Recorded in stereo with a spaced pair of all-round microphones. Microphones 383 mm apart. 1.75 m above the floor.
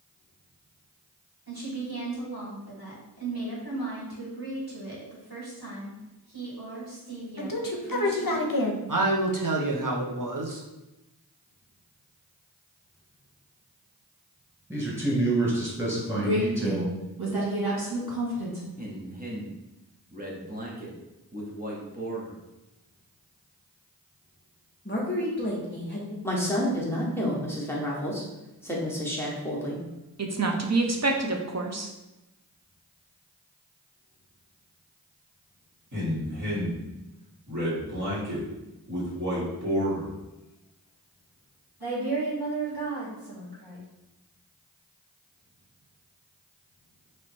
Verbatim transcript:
And she began to long for that, and made up her mind to agree to it the first time he or Stevia... And don't you ever do that again. I will tell you how it was. These are too numerous to specify in detail. Was that he had absolute confidence in him? Red blanket with white border. Marguerite Blakeney had... My son does not know, Missus Van Raffles, said Missus Shan coldly. It's not to be expected, of course. In him, red blanket with white border. Liberian Mother of God, someone cried.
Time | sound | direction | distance
1.5 | a woman speaking | 70° right (ahead or behind) | 1.8 m
7.4 | a woman speaking | 60° left (ahead or behind) | 0.7 m
8.9 | a man speaking | 55° right (ahead or behind) | 0.8 m
14.7 | a man speaking | 5° right (ahead or behind) | 1.6 m
16.2 | a woman speaking | 70° right (ahead or behind) | 2 m
18.8 | a man speaking | 25° right (ahead or behind) | 0.9 m
24.9 | a woman speaking | 30° left (ahead or behind) | 0.7 m
26.2 | a woman speaking | 5° left (ahead or behind) | 1.0 m
30.2 | a woman speaking | 45° right (ahead or behind) | 0.5 m
35.9 | a man speaking | 50° right (ahead or behind) | 1.9 m
41.8 | a woman speaking | 75° right (ahead or behind) | 1.8 m